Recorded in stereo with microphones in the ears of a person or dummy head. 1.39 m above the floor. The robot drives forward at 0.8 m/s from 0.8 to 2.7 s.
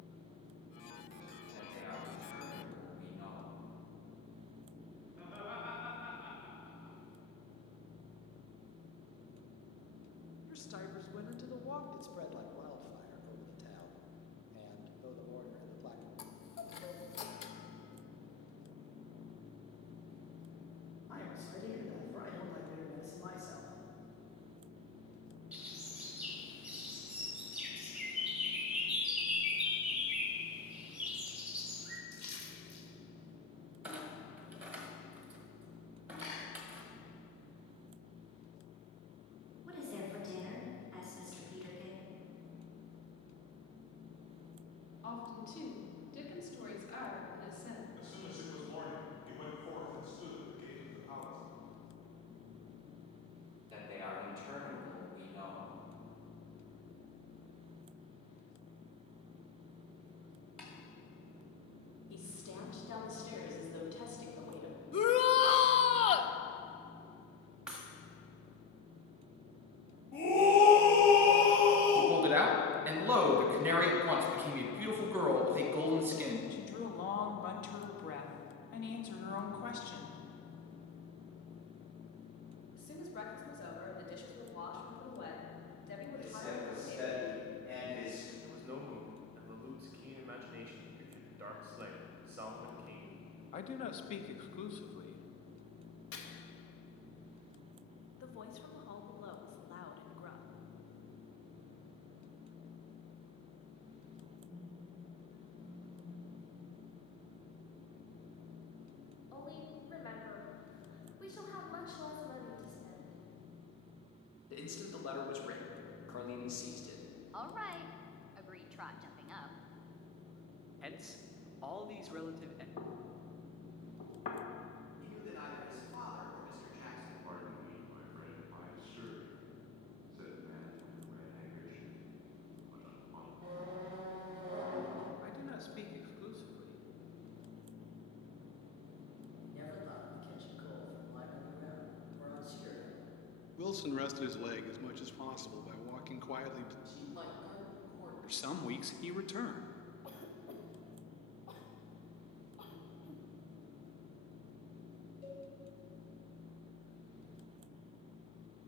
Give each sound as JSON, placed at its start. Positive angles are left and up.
{"t": 1.5, "sound": "a man speaking", "side_deg": 65, "distance_m": 3.0}
{"t": 5.2, "sound": "laughter", "side_deg": -5, "distance_m": 3.5}
{"t": 10.5, "sound": "a woman speaking", "side_deg": 75, "distance_m": 1.1}
{"t": 11.9, "sound": "a man speaking", "side_deg": 65, "distance_m": 1.2}
{"t": 16.2, "sound": "a chime", "side_deg": 35, "distance_m": 0.7}
{"t": 21.1, "sound": "a man speaking", "side_deg": 15, "distance_m": 2.5}
{"t": 25.5, "sound": "a bird", "side_deg": -5, "distance_m": 2.0}
{"t": 32.1, "sound": "a splash", "side_deg": 75, "distance_m": 2.5}
{"t": 33.8, "sound": "a clunk", "side_deg": -5, "distance_m": 1.5}
{"t": 36.1, "sound": "cutlery clinking", "side_deg": 15, "distance_m": 3.0}
{"t": 39.7, "sound": "a woman speaking", "side_deg": -5, "distance_m": 3.5}
{"t": 45.0, "sound": "a woman speaking", "side_deg": 55, "distance_m": 2.5}
{"t": 48.0, "sound": "a man speaking", "side_deg": 30, "distance_m": 3.0}
{"t": 53.7, "sound": "a man speaking", "side_deg": 30, "distance_m": 4.0}
{"t": 60.6, "sound": "tapping", "side_deg": 10, "distance_m": 2.0}
{"t": 62.1, "sound": "a woman speaking", "side_deg": 75, "distance_m": 3.0}
{"t": 64.9, "sound": "a shout", "side_deg": 40, "distance_m": 0.8}
{"t": 67.7, "sound": "breaking glass", "side_deg": -5, "distance_m": 1.6}
{"t": 70.1, "sound": "a scream", "side_deg": 50, "distance_m": 3.5}
{"t": 72.0, "sound": "a man speaking", "side_deg": -10, "distance_m": 1.6}
{"t": 76.5, "sound": "a woman speaking", "side_deg": 60, "distance_m": 1.7}
{"t": 82.7, "sound": "a woman speaking", "side_deg": 60, "distance_m": 2.0}
{"t": 86.2, "sound": "a man speaking", "side_deg": 10, "distance_m": 4.0}
{"t": 88.4, "sound": "a man speaking", "side_deg": -15, "distance_m": 1.0}
{"t": 93.5, "sound": "a man speaking", "side_deg": 45, "distance_m": 1.0}
{"t": 96.1, "sound": "chopping", "side_deg": 75, "distance_m": 1.7}
{"t": 98.2, "sound": "a woman speaking", "side_deg": 75, "distance_m": 1.1}
{"t": 104.5, "sound": "a phone buzzing", "side_deg": 0, "distance_m": 3.0}
{"t": 109.3, "sound": "a woman speaking", "side_deg": 20, "distance_m": 1.8}
{"t": 114.5, "sound": "a man speaking", "side_deg": 80, "distance_m": 2.0}
{"t": 117.3, "sound": "a woman speaking", "side_deg": -10, "distance_m": 0.7}
{"t": 120.8, "sound": "a man speaking", "side_deg": -5, "distance_m": 0.7}
{"t": 122.8, "sound": "knocking", "side_deg": 40, "distance_m": 1.2}
{"t": 125.0, "sound": "a man speaking", "side_deg": 55, "distance_m": 3.5}
{"t": 127.2, "sound": "a man speaking", "side_deg": -25, "distance_m": 1.1}
{"t": 133.4, "sound": "a squeak", "side_deg": -25, "distance_m": 0.8}
{"t": 135.2, "sound": "a man speaking", "side_deg": 70, "distance_m": 1.6}
{"t": 139.4, "sound": "a man speaking", "side_deg": 70, "distance_m": 3.5}
{"t": 143.6, "sound": "a man speaking", "side_deg": 40, "distance_m": 0.7}
{"t": 146.8, "sound": "a woman speaking", "side_deg": 25, "distance_m": 2.0}
{"t": 148.2, "sound": "a man speaking", "side_deg": 35, "distance_m": 0.8}
{"t": 150.0, "sound": "a cough", "side_deg": 35, "distance_m": 1.2}
{"t": 155.2, "sound": "a cowbell", "side_deg": 50, "distance_m": 3.5}